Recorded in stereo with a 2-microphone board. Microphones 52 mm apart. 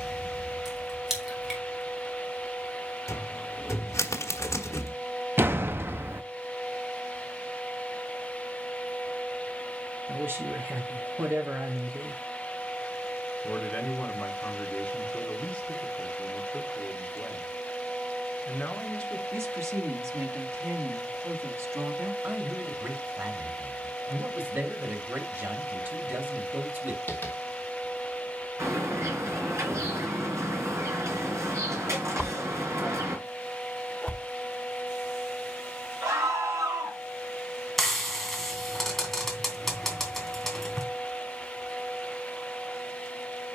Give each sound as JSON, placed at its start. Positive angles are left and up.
{"t": 0.7, "sound": "a crack", "side_deg": -10, "distance_m": 3.5}
{"t": 3.1, "sound": "a cupboard door", "side_deg": 70, "distance_m": 1.6}
{"t": 5.4, "sound": "a door slam", "side_deg": -45, "distance_m": 0.6}
{"t": 10.1, "sound": "a man speaking", "side_deg": -45, "distance_m": 1.3}
{"t": 13.4, "sound": "a man speaking", "side_deg": 20, "distance_m": 2.5}
{"t": 19.3, "sound": "a woman speaking", "side_deg": -55, "distance_m": 1.6}
{"t": 22.2, "sound": "a man speaking", "side_deg": -45, "distance_m": 2.5}
{"t": 27.1, "sound": "tapping", "side_deg": 40, "distance_m": 2.5}
{"t": 28.6, "sound": "a bird", "side_deg": -65, "distance_m": 4.0}
{"t": 32.2, "sound": "a whoosh", "side_deg": 20, "distance_m": 0.9}
{"t": 36.0, "sound": "a scream", "side_deg": -70, "distance_m": 4.5}
{"t": 37.8, "sound": "frying", "side_deg": 5, "distance_m": 2.5}